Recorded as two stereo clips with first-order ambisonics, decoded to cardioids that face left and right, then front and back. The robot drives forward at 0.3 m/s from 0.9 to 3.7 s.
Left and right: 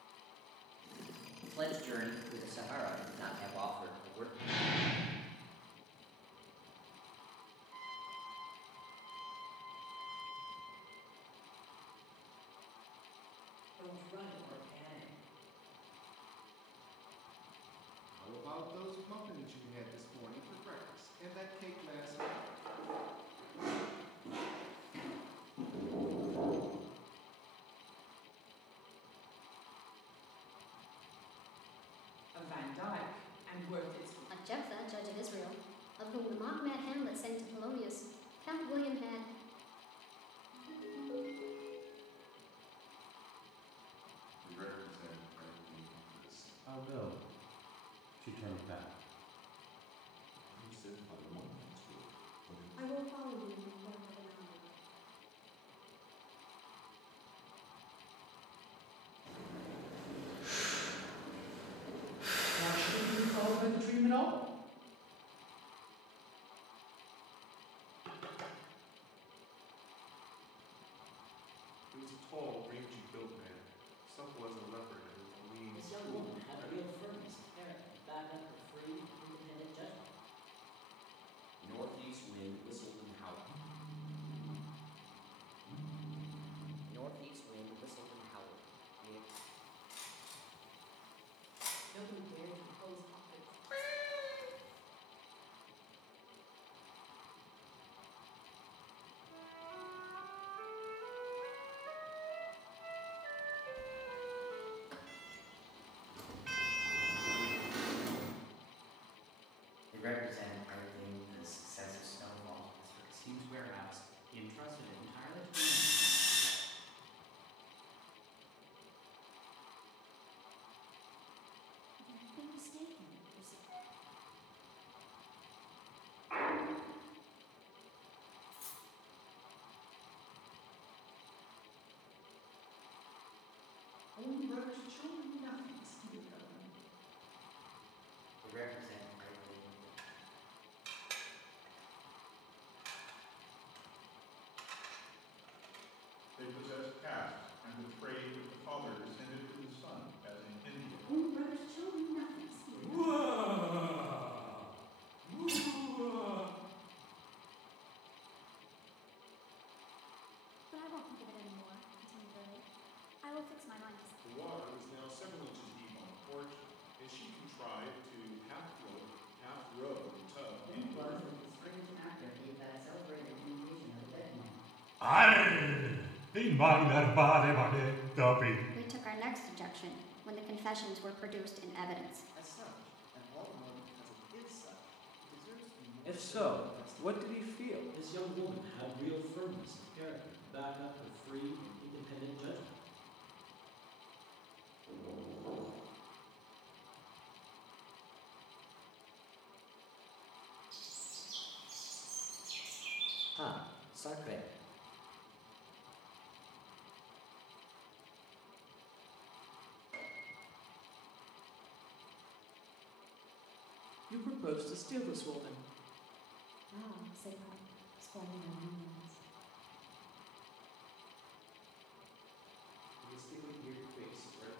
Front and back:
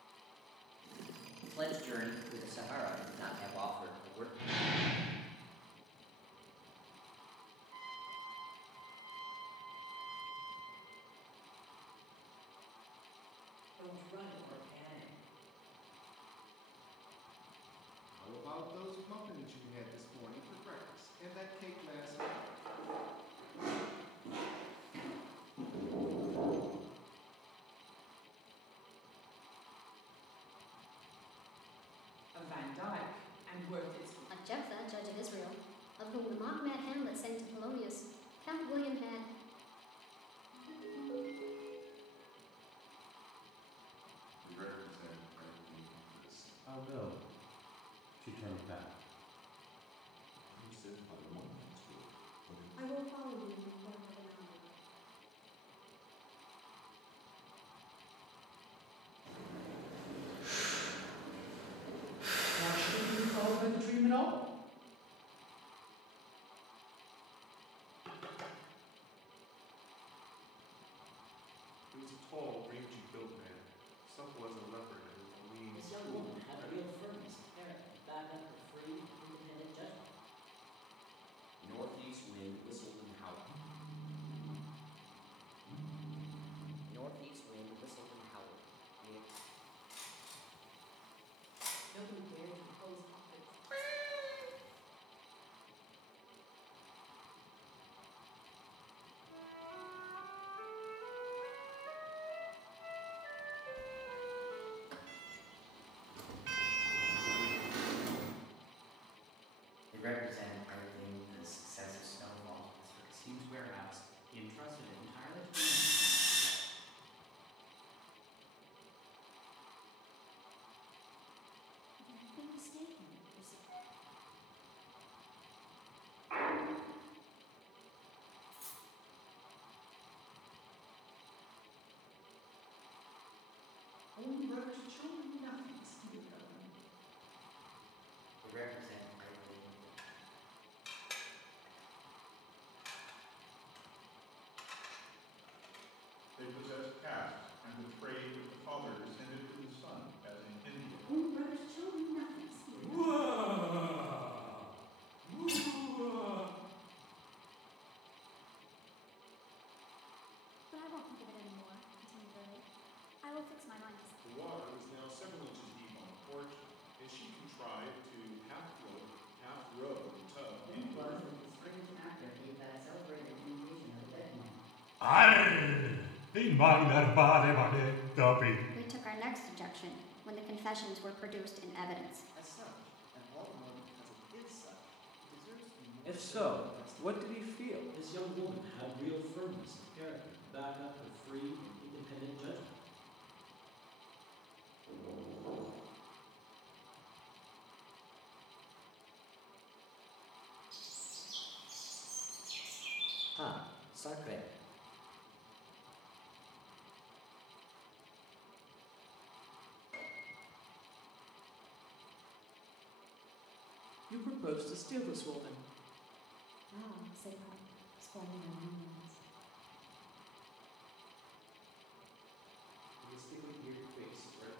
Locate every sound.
1.5 s a man speaking: 115° right, 0.9 m; by 4.2 s 155° right, 1.2 m
4.3 s a door slam: 120° left, 2.5 m
7.7 s a trumpet: 165° right, 1.6 m
13.8 s a woman speaking: 160° left, 2.5 m
18.1 s a man speaking: 45° right, 0.9 m
21.8 s footsteps: 145° right, 3 m; by 26.4 s 50° left, 1.4 m
25.7 s knocking: 175° right, 2.0 m
32.3 s a woman speaking: 105° left, 1.6 m
34.3 s a woman speaking: 45° left, 0.9 m
40.5 s a ringtone: 110° left, 1.5 m
44.4 s a man speaking: 150° left, 3 m
46.7 s a man speaking: 90° right, 0.8 m
50.5 s a man speaking: 40° left, 1.3 m
52.8 s a woman speaking: 55° left, 1.0 m
59.2 s breathing: 155° left, 2.5 m
62.6 s a woman speaking: 135° right, 3 m
68.0 s knocking: 110° right, 1.5 m
71.9 s a man speaking: 130° left, 1.0 m
75.7 s a man speaking: 160° right, 2 m
81.6 s a man speaking: 45° left, 1.5 m
83.5 s a phone buzzing: 175° right, 1.4 m
86.9 s a man speaking: 90° right, 0.7 m
89.3 s cutlery clinking: 90° left, 1.4 m
91.9 s a woman speaking: 125° right, 1.1 m
93.6 s a cat meowing: 120° left, 0.7 m
99.3 s a flute: 120° right, 1.0 m
103.8 s a sliding door: 165° right, 0.7 m
109.9 s a man speaking: 120° left, 2.5 m
112.8 s a man speaking: 115° right, 1.7 m
115.5 s a drill: 95° left, 1.9 m
122.0 s a woman speaking: 65° right, 0.8 m
123.7 s a flute: 135° left, 2 m
126.3 s a clunk: 170° right, 1.9 m
128.5 s cutlery clinking: 90° left, 0.5 m
134.2 s a woman speaking: 170° left, 2.5 m
138.4 s a man speaking: 160° right, 2 m
140.0 s dishes clattering: 80° right, 0.6 m
146.4 s a man speaking: 130° left, 2.5 m
151.1 s a woman speaking: 125° right, 3 m
152.7 s laughter: 95° left, 1.6 m
155.5 s a guitar: 45° right, 0.7 m
160.7 s a woman speaking: 55° left, 0.7 m
164.2 s a man speaking: 115° left, 1.6 m
170.6 s a man speaking: 165° right, 2.5 m
175.0 s singing: straight ahead, 0.5 m
178.8 s a woman speaking: 115° right, 0.6 m
182.3 s a man speaking: 110° left, 1.2 m
186.1 s a man speaking: 105° left, 0.6 m
187.9 s a man speaking: 115° right, 2 m
194.9 s knocking: 160° right, 1.5 m
200.7 s a bird: 135° right, 1.5 m
203.3 s a man speaking: 70° left, 0.7 m
209.9 s a piano: 85° right, 1.2 m
214.1 s a woman speaking: 140° right, 0.8 m
216.7 s a woman speaking: 140° left, 1.0 m
223.0 s a man speaking: 165° left, 1.5 m